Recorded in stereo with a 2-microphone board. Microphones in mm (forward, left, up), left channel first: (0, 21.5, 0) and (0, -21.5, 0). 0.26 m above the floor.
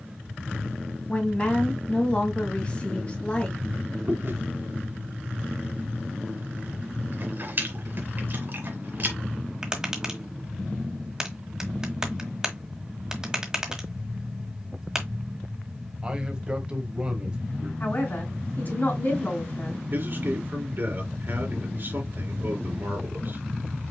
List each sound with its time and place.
1.1 s a woman speaking: 25° left (ahead or behind), 1.9 m
4.1 s chewing: 50° right (ahead or behind), 2 m
9.6 s tapping: 15° right (ahead or behind), 1.5 m
16.0 s a man speaking: 20° right (ahead or behind), 1.2 m
17.8 s a man speaking: 45° left (ahead or behind), 3 m
19.9 s a man speaking: 50° right (ahead or behind), 3 m